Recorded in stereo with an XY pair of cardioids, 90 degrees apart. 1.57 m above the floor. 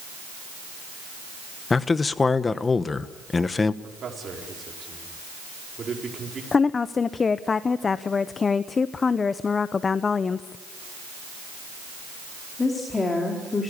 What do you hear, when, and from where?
1.7 s a man speaking: 35° left, 1.1 m
3.8 s a man speaking: 45° right, 5 m
6.5 s a woman speaking: 40° left, 0.7 m
12.6 s a woman speaking: 30° left, 4.5 m